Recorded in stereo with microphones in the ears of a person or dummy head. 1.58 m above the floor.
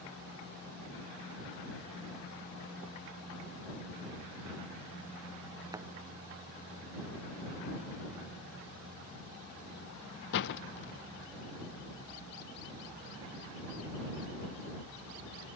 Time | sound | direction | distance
5.7 | a thud | 20° right (ahead or behind) | ?
10.3 | a door slam | 60° left (ahead or behind) | ?